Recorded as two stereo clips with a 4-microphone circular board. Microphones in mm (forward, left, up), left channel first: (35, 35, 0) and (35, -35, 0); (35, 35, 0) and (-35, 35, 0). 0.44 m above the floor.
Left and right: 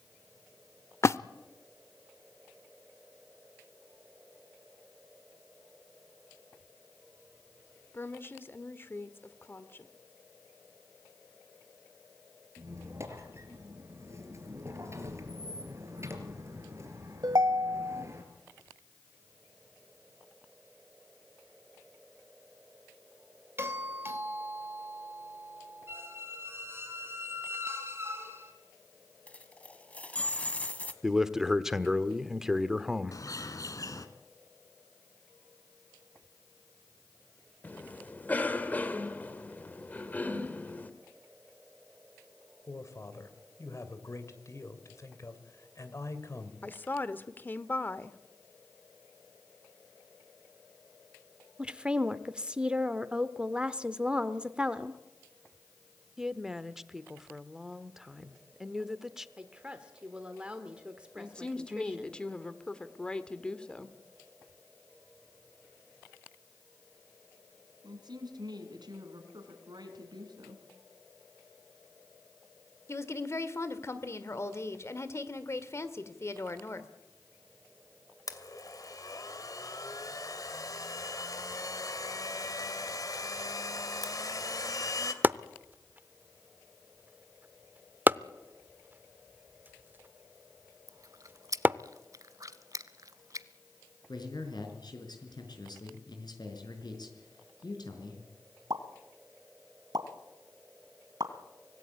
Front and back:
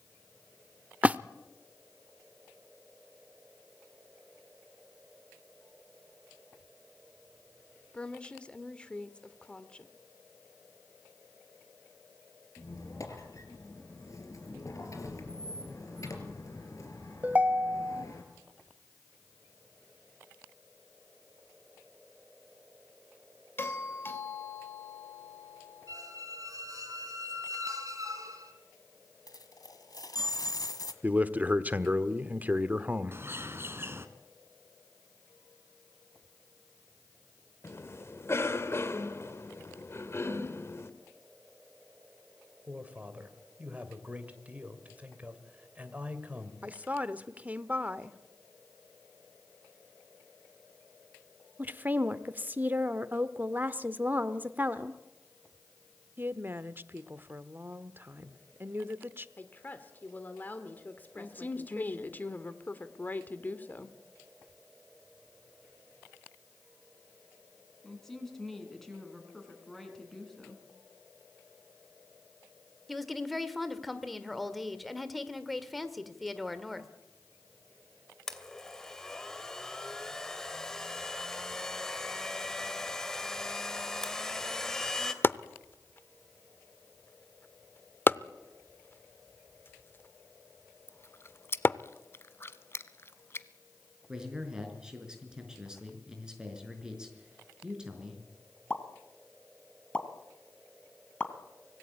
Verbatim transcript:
Skirmishes and retreats of Clonchen. He lifted her tenderly and carried her home. Poor father, you have a great deal to think of, and I come. I saw it as we came by. What framework of cedar or oak will last as long as Othello? He had managed people for a long time and knew that the ch- I trust he will allow me to express my contrition. It seems to me that you have a perfect right to do so. It seems to me that you have a perfect right to do so. He was getting very fond of company in her old age and had taken a great fancy to Theodora North. Raising her head, she looks contemptuously in his face and repeats, "You tell me."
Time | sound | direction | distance
1.0 | a splash | 115° left | 0.5 m
7.9 | a woman speaking | 65° left | 1.4 m
12.6 | a squeak | 40° right | 4 m
17.2 | a ringtone | 115° right | 1.0 m
23.6 | a doorbell | 45° right | 2.5 m
25.9 | a squeak | 145° right | 3.5 m
29.3 | a dropped coin | 20° left | 1.8 m
31.0 | a man speaking | 165° right | 1.0 m
33.1 | a bird | 125° left | 1.8 m
37.6 | a cough | 35° left | 1.9 m
42.7 | a man speaking | 120° left | 2.5 m
46.6 | a woman speaking | 130° left | 1.0 m
51.6 | a woman speaking | 155° right | 0.8 m
56.2 | a woman speaking | 170° right | 0.9 m
59.4 | a woman speaking | 25° right | 1.5 m
61.2 | a woman speaking | 30° left | 1.3 m
67.8 | a woman speaking | 85° right | 5 m
72.9 | a woman speaking | 90° left | 1.8 m
78.3 | a blender | 80° left | 2.5 m
85.2 | chopping | 35° right | 0.6 m
90.9 | chewing | 50° right | 0.9 m
94.1 | a man speaking | 100° left | 5 m
98.7 | a pop | 70° right | 2.5 m